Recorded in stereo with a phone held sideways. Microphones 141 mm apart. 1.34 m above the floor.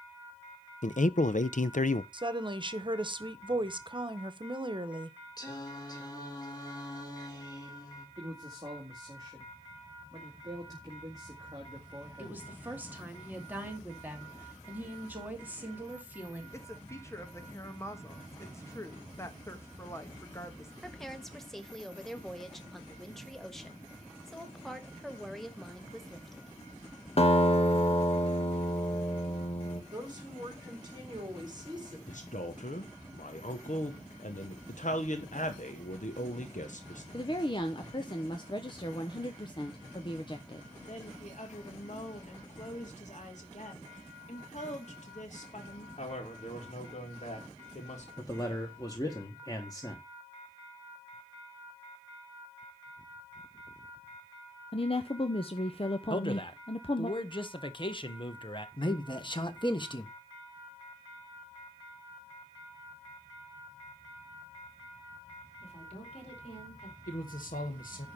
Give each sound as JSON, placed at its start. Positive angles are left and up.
{"t": 0.8, "sound": "a man speaking", "side_deg": 70, "distance_m": 0.5}
{"t": 2.1, "sound": "a woman speaking", "side_deg": -35, "distance_m": 0.9}
{"t": 5.4, "sound": "singing", "side_deg": 30, "distance_m": 2.0}
{"t": 8.2, "sound": "a man speaking", "side_deg": -25, "distance_m": 2.0}
{"t": 12.2, "sound": "a woman speaking", "side_deg": -15, "distance_m": 2.5}
{"t": 16.5, "sound": "a woman speaking", "side_deg": 20, "distance_m": 1.4}
{"t": 20.8, "sound": "a woman speaking", "side_deg": 0, "distance_m": 1.4}
{"t": 27.2, "sound": "a guitar", "side_deg": 45, "distance_m": 1.3}
{"t": 29.9, "sound": "a woman speaking", "side_deg": -30, "distance_m": 4.0}
{"t": 32.1, "sound": "a man speaking", "side_deg": 65, "distance_m": 1.1}
{"t": 37.1, "sound": "a woman speaking", "side_deg": 35, "distance_m": 0.8}
{"t": 40.9, "sound": "a woman speaking", "side_deg": 60, "distance_m": 3.0}
{"t": 46.0, "sound": "a man speaking", "side_deg": 60, "distance_m": 2.0}
{"t": 48.2, "sound": "a man speaking", "side_deg": 25, "distance_m": 1.4}
{"t": 54.7, "sound": "a woman speaking", "side_deg": 40, "distance_m": 0.7}
{"t": 56.1, "sound": "a man speaking", "side_deg": 35, "distance_m": 1.1}
{"t": 58.8, "sound": "a man speaking", "side_deg": 35, "distance_m": 1.2}
{"t": 65.6, "sound": "a woman speaking", "side_deg": 50, "distance_m": 4.5}
{"t": 67.1, "sound": "a man speaking", "side_deg": 85, "distance_m": 1.7}